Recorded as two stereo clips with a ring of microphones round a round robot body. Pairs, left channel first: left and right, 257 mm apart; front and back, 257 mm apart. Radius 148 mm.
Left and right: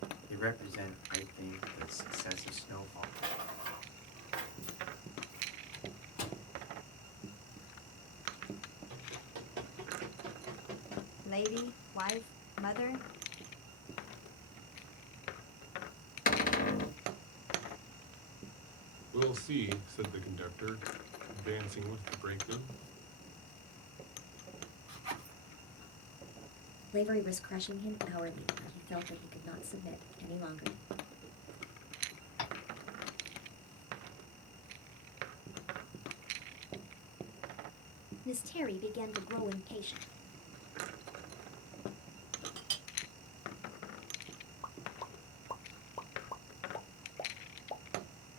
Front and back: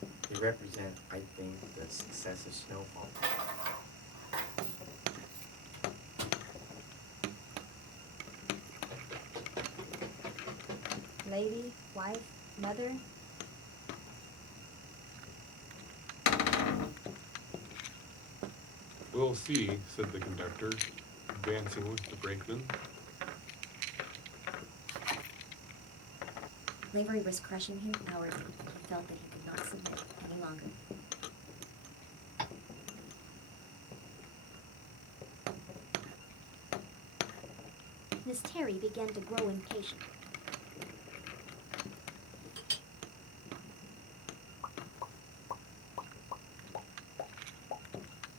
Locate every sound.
0.3 s a man speaking: 115° left, 1.5 m
3.1 s a rattle: 165° right, 1.0 m
5.7 s a microwave: 110° left, 1.7 m
8.9 s running footsteps: 105° right, 1.3 m; by 11.1 s 140° left, 0.9 m
11.2 s a woman speaking: 105° left, 0.6 m
16.3 s a cupboard door: 30° left, 0.7 m
19.1 s a man speaking: 95° right, 0.9 m
24.9 s a zipper: 160° right, 1.6 m
26.9 s a woman speaking: 140° left, 1.1 m
32.4 s tapping: 120° left, 0.8 m
38.2 s a woman speaking: 95° left, 0.6 m
42.6 s a clink: 130° right, 1.0 m
44.6 s a pop: 20° left, 0.6 m